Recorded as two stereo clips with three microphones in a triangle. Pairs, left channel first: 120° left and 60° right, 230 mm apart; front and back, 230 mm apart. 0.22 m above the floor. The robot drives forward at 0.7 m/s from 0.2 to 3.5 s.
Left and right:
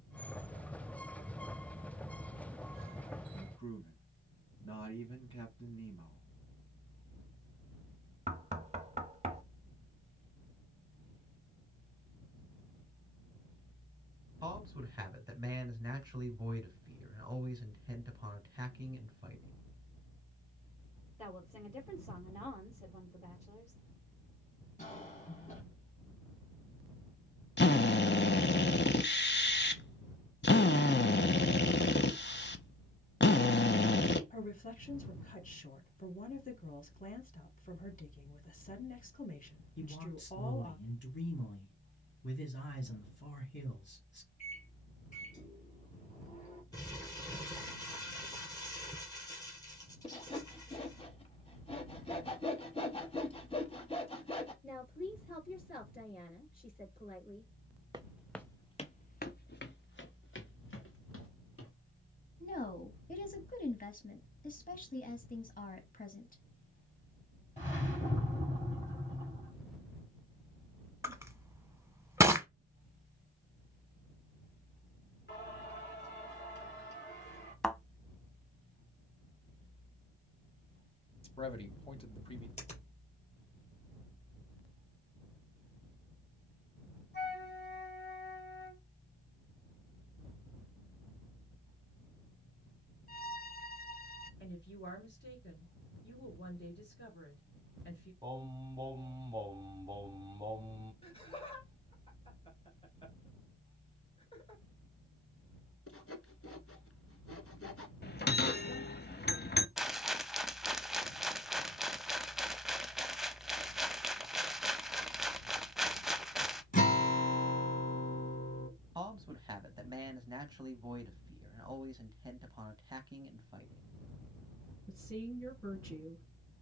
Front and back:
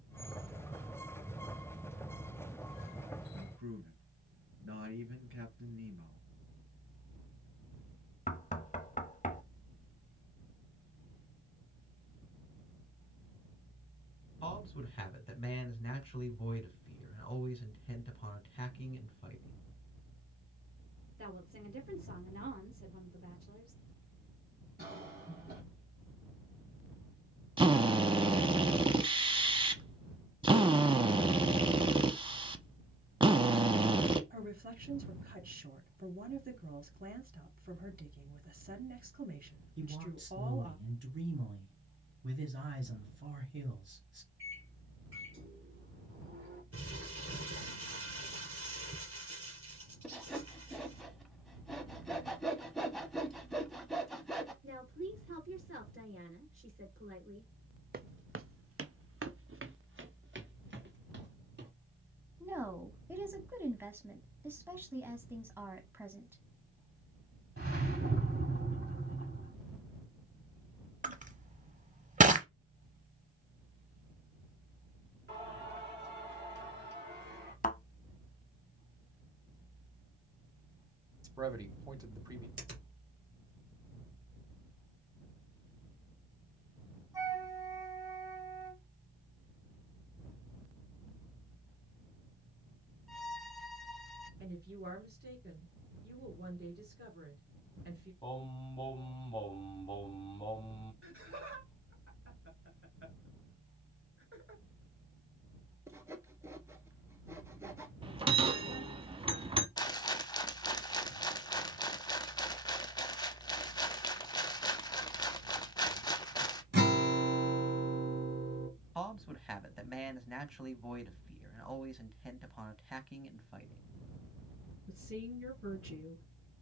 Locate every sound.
3.3 s a man speaking: 175° right, 3.5 m
8.3 s knocking: 25° right, 0.8 m
14.4 s a man speaking: 10° right, 1.6 m
21.2 s a woman speaking: straight behind, 4 m
24.8 s a cough: 160° left, 1.6 m
27.6 s a drill: 120° left, 0.6 m
34.3 s a woman speaking: 155° left, 1.3 m
39.8 s a man speaking: 150° left, 3 m
44.4 s a microwave: 170° left, 2.5 m
46.7 s crumpling: 165° right, 3 m
50.0 s sawing: 90° left, 1.1 m
54.6 s a woman speaking: 165° left, 3.5 m
57.9 s footsteps: 130° right, 0.5 m; by 61.7 s 140° left, 2 m
62.4 s a woman speaking: 105° left, 1.1 m
67.6 s a whoosh: straight behind, 4 m
71.0 s crushing: 135° right, 0.7 m
75.3 s singing: 150° left, 2.5 m
77.6 s a thud: 30° left, 0.7 m
81.2 s a man speaking: 130° left, 1.1 m
82.6 s a finger snap: straight behind, 3 m
87.1 s a flute: 110° left, 1.3 m
93.1 s a violin: 90° left, 0.8 m
94.4 s a woman speaking: 145° left, 2.5 m
98.2 s singing: 15° right, 1.4 m
101.0 s laughter: 175° right, 3 m
105.9 s sawing: 105° left, 0.8 m
108.0 s a bell: 125° left, 0.5 m
109.8 s a rattle: 25° left, 0.5 m
116.7 s a guitar: 160° left, 1.4 m
119.0 s a man speaking: 95° right, 1.0 m
124.9 s a woman speaking: 165° right, 3.5 m